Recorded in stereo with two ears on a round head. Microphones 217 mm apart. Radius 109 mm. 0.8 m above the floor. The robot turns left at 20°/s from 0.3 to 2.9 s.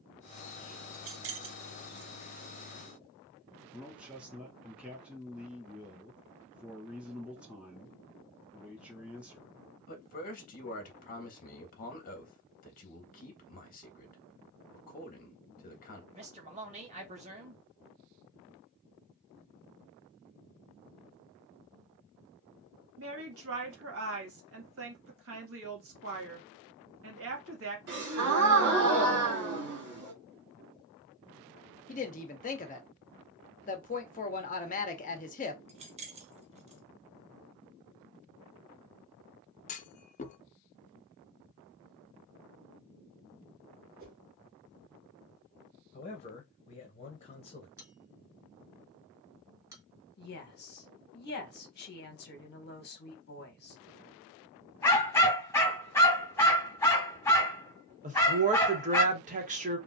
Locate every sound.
0.9 s keys jangling: 60° right (ahead or behind), 0.6 m; by 2.1 s 45° right (ahead or behind), 0.6 m
3.7 s a man speaking: 5° right (ahead or behind), 1.4 m
9.9 s a man speaking: 35° left (ahead or behind), 1.4 m
16.1 s a man speaking: 30° right (ahead or behind), 1.5 m
23.0 s a woman speaking: 60° right (ahead or behind), 1.7 m
27.9 s a gasp: 50° right (ahead or behind), 1.8 m
31.9 s a woman speaking: 35° left (ahead or behind), 1.0 m
35.7 s keys jangling: 25° right (ahead or behind), 0.6 m
39.7 s a clunk: 30° left (ahead or behind), 0.5 m
44.0 s a whoosh: 40° right (ahead or behind), 1.7 m
45.9 s a man speaking: 25° left (ahead or behind), 0.9 m
47.8 s a bell: 15° right (ahead or behind), 2 m
50.2 s a woman speaking: 45° left (ahead or behind), 1.3 m
54.8 s a dog barking: 10° left (ahead or behind), 1.5 m
58.0 s a woman speaking: 30° right (ahead or behind), 1.4 m